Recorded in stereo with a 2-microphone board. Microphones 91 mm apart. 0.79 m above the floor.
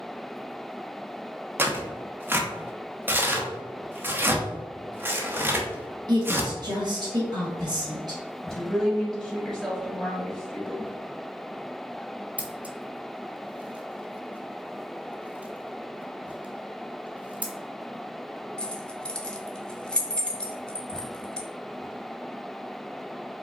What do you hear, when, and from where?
1.6 s tearing paper: 20° right (ahead or behind), 0.7 m
6.1 s a woman speaking: 50° right (ahead or behind), 1.4 m
8.4 s a woman speaking: 5° right (ahead or behind), 1.1 m
12.4 s scissors: 15° right (ahead or behind), 0.7 m
18.6 s keys jangling: 10° left (ahead or behind), 0.7 m